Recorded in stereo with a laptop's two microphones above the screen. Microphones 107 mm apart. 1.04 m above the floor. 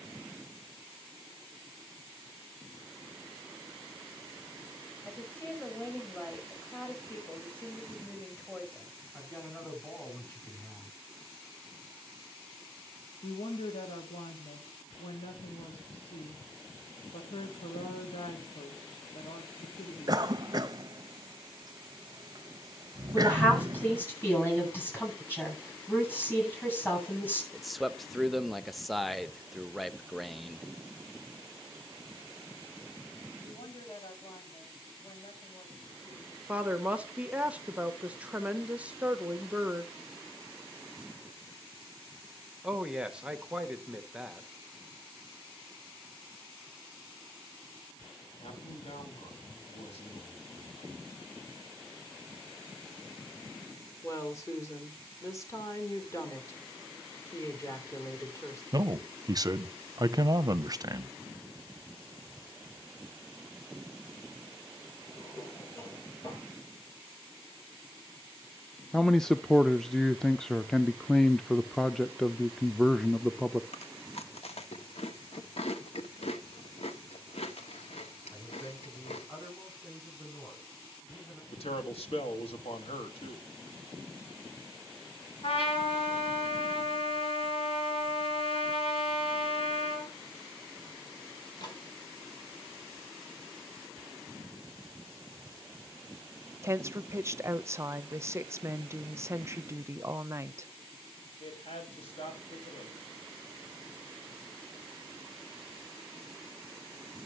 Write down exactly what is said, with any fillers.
I can see in the waning light a crowd of people who seem to be moving towards us. I've got another ball which you can have. We wondered at our blindness when nothing was to see, but heard hurrah guideposts that our stupidity. With a half-pleased feeling of discomfiture, Ruth seated herself in the... It swept through them like a scythe through ripe grain. We wondered at our blindness when nothing was to see. Father must be asked about this tremendous, startling bird. Oh yes, I quite admit that. Captain Downgarden was in on it. Well, Susan, this time you've done it, he ejaculated thirstily. No, he said, I cannot understand. How many supporters do you think, sir, can be claimed for the project of the conversion of the public? I have been to the uttermost ends of the north. Even a terrible spell was upon her, too. Tents were pitched outside with six men doing sentry duty all night. It had to stop picketing.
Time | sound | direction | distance
5.0 | a woman speaking | 15° left (ahead or behind) | 4 m
9.1 | a man speaking | 20° left (ahead or behind) | 9 m
13.2 | a woman speaking | 75° left (ahead or behind) | 2.5 m
20.1 | a cough | 40° right (ahead or behind) | 0.8 m
23.1 | a woman speaking | 20° left (ahead or behind) | 9 m
27.5 | a man speaking | centre (ahead or behind) | 0.8 m
33.4 | a woman speaking | 55° left (ahead or behind) | 7.5 m
36.5 | a woman speaking | 15° right (ahead or behind) | 1.0 m
42.6 | a man speaking | 10° right (ahead or behind) | 1.0 m
48.4 | a man speaking | 70° left (ahead or behind) | 5.5 m
54.0 | a woman speaking | 30° left (ahead or behind) | 3.5 m
58.7 | a man speaking | 40° right (ahead or behind) | 0.8 m
65.1 | a drawer | 30° left (ahead or behind) | 9.5 m
68.9 | a man speaking | 5° left (ahead or behind) | 0.6 m
73.7 | chewing | 80° left | 1.3 m
78.3 | a man speaking | 25° left (ahead or behind) | 9.5 m
81.5 | a man speaking | 70° left (ahead or behind) | 2 m
85.4 | a trumpet | 65° left (ahead or behind) | 4 m
91.4 | a microwave | 45° left (ahead or behind) | 4 m
96.6 | a woman speaking | 25° right (ahead or behind) | 0.7 m
101.4 | a woman speaking | 60° left (ahead or behind) | 6 m